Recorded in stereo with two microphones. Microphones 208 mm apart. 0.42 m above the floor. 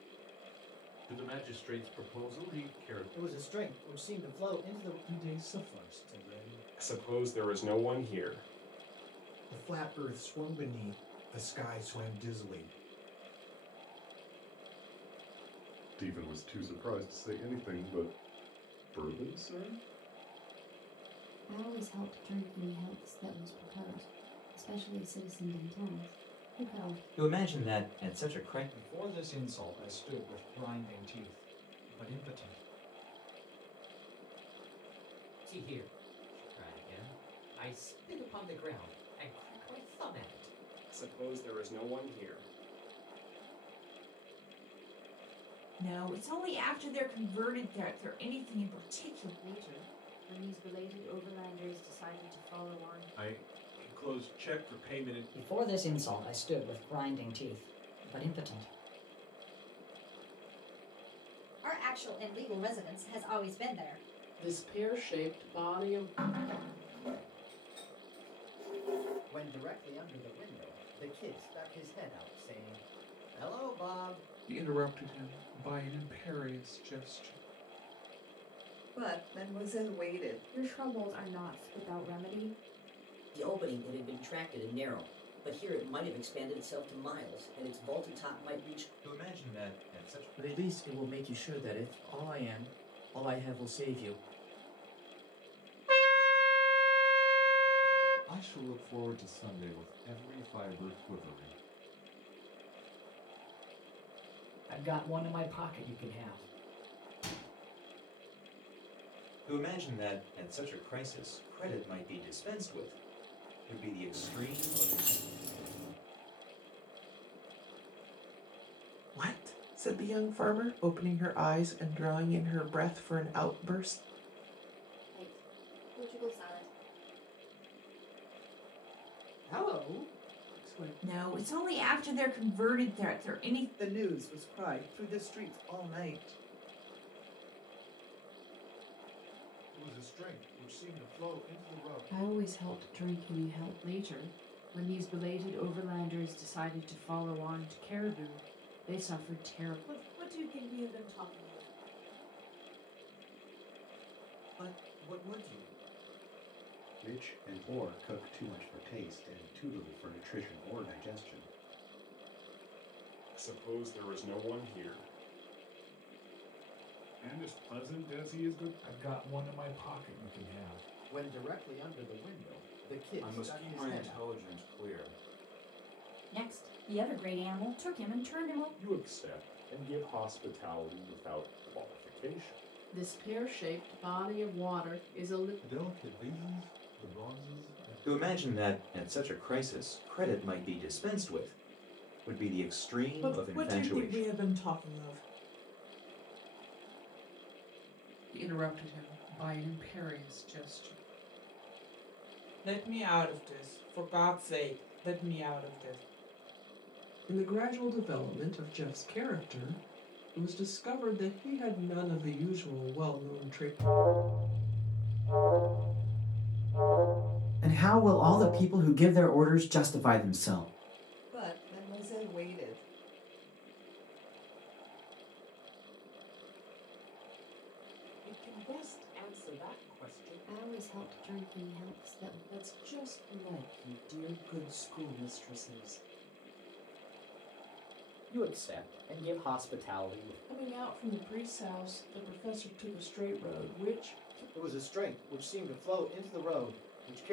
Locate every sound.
1.1 s a man speaking: 5° left (ahead or behind), 1.1 m
3.1 s a man speaking: 30° left (ahead or behind), 0.9 m
5.1 s a man speaking: 15° left (ahead or behind), 0.9 m
6.8 s a man speaking: 30° left (ahead or behind), 1.0 m
9.5 s a man speaking: 25° left (ahead or behind), 1.3 m
16.0 s a man speaking: 5° right (ahead or behind), 1.0 m
21.5 s a woman speaking: 20° right (ahead or behind), 1.3 m
27.2 s a man speaking: 25° left (ahead or behind), 0.9 m
28.7 s a man speaking: 15° left (ahead or behind), 1.7 m
35.5 s a man speaking: 40° left (ahead or behind), 1.4 m
40.9 s a man speaking: 15° right (ahead or behind), 0.9 m
45.8 s a woman speaking: 30° left (ahead or behind), 0.8 m
49.4 s a woman speaking: 10° right (ahead or behind), 1.3 m
53.2 s a man speaking: 40° left (ahead or behind), 1.1 m
55.3 s a man speaking: 25° left (ahead or behind), 0.8 m
61.6 s a woman speaking: 30° right (ahead or behind), 1.5 m
64.4 s a woman speaking: 35° left (ahead or behind), 1.8 m
66.2 s a running tap: 25° right (ahead or behind), 0.6 m
69.3 s a man speaking: 25° left (ahead or behind), 1.5 m
74.5 s a woman speaking: 40° right (ahead or behind), 1.1 m
79.0 s a woman speaking: 5° right (ahead or behind), 0.8 m
80.5 s a woman speaking: 5° right (ahead or behind), 1.2 m
83.3 s a man speaking: 30° right (ahead or behind), 1.2 m
89.0 s a man speaking: 5° right (ahead or behind), 1.4 m
90.4 s a man speaking: 15° right (ahead or behind), 0.8 m
95.9 s a trumpet: 25° right (ahead or behind), 1.1 m
98.3 s a man speaking: 55° left (ahead or behind), 1.4 m
104.7 s a man speaking: 25° right (ahead or behind), 1.7 m
107.2 s a microwave: 25° left (ahead or behind), 1.5 m
109.5 s a man speaking: 35° left (ahead or behind), 1.6 m
114.1 s keys jangling: 25° right (ahead or behind), 0.5 m
119.2 s a woman speaking: 15° right (ahead or behind), 0.8 m
125.1 s a woman speaking: 25° left (ahead or behind), 1.4 m
129.5 s a woman speaking: 20° left (ahead or behind), 0.7 m
131.0 s a woman speaking: 20° right (ahead or behind), 0.8 m
133.8 s a woman speaking: 15° right (ahead or behind), 0.8 m
139.7 s a man speaking: 20° right (ahead or behind), 1.8 m
142.1 s a woman speaking: 40° left (ahead or behind), 1.7 m
143.8 s a woman speaking: 10° right (ahead or behind), 0.7 m
149.9 s a woman speaking: 20° right (ahead or behind), 1.2 m
154.6 s a man speaking: 10° right (ahead or behind), 1.2 m
157.0 s a man speaking: 15° left (ahead or behind), 1.1 m
163.3 s a man speaking: 30° left (ahead or behind), 1.1 m
167.2 s a man speaking: 5° left (ahead or behind), 0.8 m
168.8 s a man speaking: 25° left (ahead or behind), 1.8 m
171.1 s a man speaking: 25° left (ahead or behind), 0.9 m
173.2 s a man speaking: 20° right (ahead or behind), 1.1 m
176.3 s a woman speaking: 25° right (ahead or behind), 1.4 m
178.8 s a man speaking: 20° right (ahead or behind), 0.8 m
182.9 s a woman speaking: 5° right (ahead or behind), 1.1 m
185.6 s a man speaking: 30° left (ahead or behind), 1.7 m
188.1 s a man speaking: 20° right (ahead or behind), 0.8 m
193.2 s a woman speaking: 15° left (ahead or behind), 0.8 m
198.3 s a woman speaking: 20° right (ahead or behind), 1.3 m
202.6 s a woman speaking: 35° left (ahead or behind), 0.9 m
207.3 s a woman speaking: 15° left (ahead or behind), 1.3 m
213.8 s an alarm: 20° right (ahead or behind), 1.0 m
217.6 s a man speaking: 15° left (ahead or behind), 0.9 m
221.3 s a woman speaking: 30° left (ahead or behind), 2.0 m
228.2 s a woman speaking: 40° left (ahead or behind), 1.4 m
230.5 s a woman speaking: 5° right (ahead or behind), 1.1 m
232.5 s a woman speaking: 40° left (ahead or behind), 1.5 m
238.3 s a man speaking: 20° right (ahead or behind), 0.8 m
240.5 s a woman speaking: 15° left (ahead or behind), 1.3 m
244.6 s a man speaking: 20° right (ahead or behind), 1.0 m